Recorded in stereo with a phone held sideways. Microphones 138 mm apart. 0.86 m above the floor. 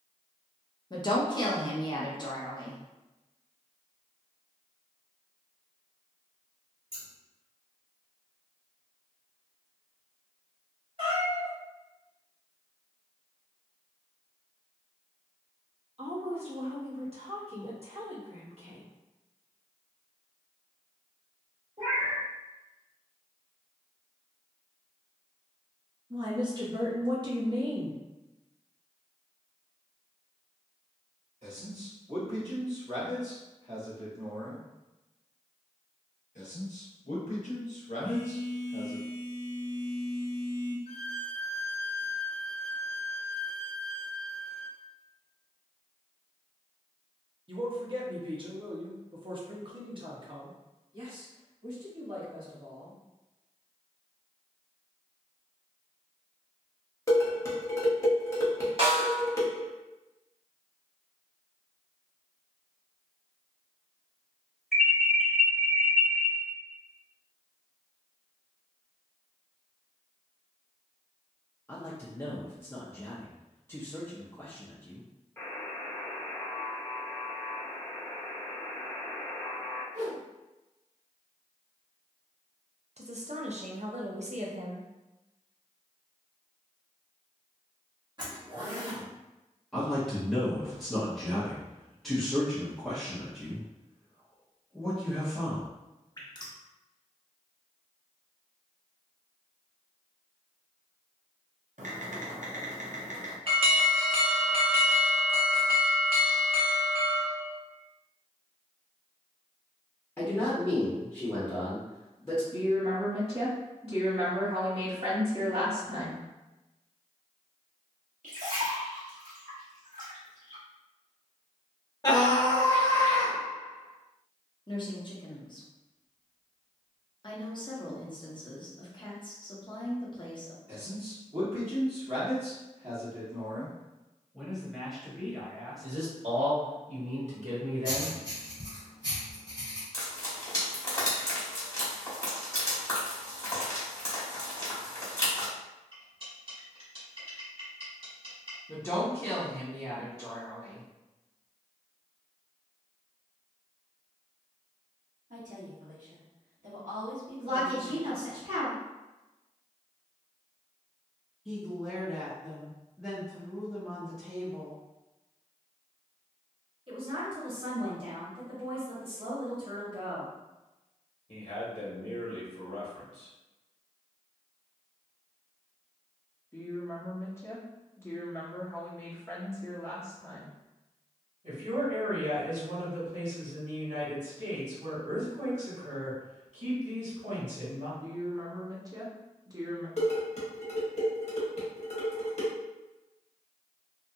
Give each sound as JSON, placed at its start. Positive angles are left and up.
{"t": 0.9, "sound": "a woman speaking", "side_deg": 35, "distance_m": 0.7}
{"t": 6.9, "sound": "scissors", "side_deg": -50, "distance_m": 1.3}
{"t": 11.0, "sound": "a cat meowing", "side_deg": -45, "distance_m": 1.1}
{"t": 16.0, "sound": "a woman speaking", "side_deg": -50, "distance_m": 1.3}
{"t": 21.8, "sound": "a cat meowing", "side_deg": -60, "distance_m": 1.2}
{"t": 26.1, "sound": "a woman speaking", "side_deg": -35, "distance_m": 0.8}
{"t": 31.4, "sound": "a man speaking", "side_deg": -50, "distance_m": 1.5}
{"t": 36.4, "sound": "a man speaking", "side_deg": 70, "distance_m": 0.9}
{"t": 38.0, "sound": "a phone buzzing", "side_deg": 15, "distance_m": 0.5}
{"t": 40.9, "sound": "a violin", "side_deg": 50, "distance_m": 0.6}
{"t": 47.5, "sound": "a man speaking", "side_deg": -40, "distance_m": 0.7}
{"t": 50.9, "sound": "a man speaking", "side_deg": -40, "distance_m": 1.6}
{"t": 57.1, "sound": "dishes clattering", "side_deg": 25, "distance_m": 0.8}
{"t": 58.8, "sound": "a snare drum", "side_deg": -45, "distance_m": 1.0}
{"t": 64.7, "sound": "an alarm", "side_deg": 0, "distance_m": 1.6}
{"t": 71.7, "sound": "a man speaking", "side_deg": 20, "distance_m": 0.6}
{"t": 75.4, "sound": "a buzzer", "side_deg": 20, "distance_m": 0.8}
{"t": 79.9, "sound": "a whoosh", "side_deg": -65, "distance_m": 1.4}
{"t": 83.0, "sound": "a woman speaking", "side_deg": -60, "distance_m": 0.5}
{"t": 88.2, "sound": "a zipper", "side_deg": -35, "distance_m": 1.0}
{"t": 89.7, "sound": "a man speaking", "side_deg": 5, "distance_m": 0.9}
{"t": 96.2, "sound": "dripping", "side_deg": 35, "distance_m": 0.6}
{"t": 101.8, "sound": "typing on a keyboard", "side_deg": -70, "distance_m": 0.6}
{"t": 103.5, "sound": "an alarm", "side_deg": -50, "distance_m": 0.8}
{"t": 110.2, "sound": "a man speaking", "side_deg": 20, "distance_m": 1.0}
{"t": 112.5, "sound": "a woman speaking", "side_deg": -50, "distance_m": 1.6}
{"t": 118.2, "sound": "a splash", "side_deg": -80, "distance_m": 1.0}
{"t": 122.0, "sound": "a scream", "side_deg": 30, "distance_m": 1.4}
{"t": 124.7, "sound": "a woman speaking", "side_deg": 35, "distance_m": 0.8}
{"t": 130.7, "sound": "a man speaking", "side_deg": -50, "distance_m": 1.2}
{"t": 134.3, "sound": "a man speaking", "side_deg": 0, "distance_m": 1.0}
{"t": 135.8, "sound": "a man speaking", "side_deg": -60, "distance_m": 1.3}
{"t": 137.8, "sound": "writing", "side_deg": 35, "distance_m": 1.1}
{"t": 139.9, "sound": "frying", "side_deg": 25, "distance_m": 1.0}
{"t": 145.9, "sound": "cutlery clinking", "side_deg": -45, "distance_m": 1.4}
{"t": 148.7, "sound": "a woman speaking", "side_deg": 20, "distance_m": 0.7}
{"t": 155.3, "sound": "a woman speaking", "side_deg": -75, "distance_m": 1.1}
{"t": 157.4, "sound": "a woman speaking", "side_deg": -40, "distance_m": 1.4}
{"t": 161.4, "sound": "a woman speaking", "side_deg": 0, "distance_m": 0.7}
{"t": 166.9, "sound": "a woman speaking", "side_deg": -40, "distance_m": 1.3}
{"t": 171.3, "sound": "a man speaking", "side_deg": 55, "distance_m": 1.1}
{"t": 176.5, "sound": "a woman speaking", "side_deg": 20, "distance_m": 0.8}
{"t": 181.4, "sound": "a woman speaking", "side_deg": -65, "distance_m": 1.5}
{"t": 188.0, "sound": "a woman speaking", "side_deg": -30, "distance_m": 0.8}
{"t": 190.0, "sound": "dishes clattering", "side_deg": 55, "distance_m": 1.0}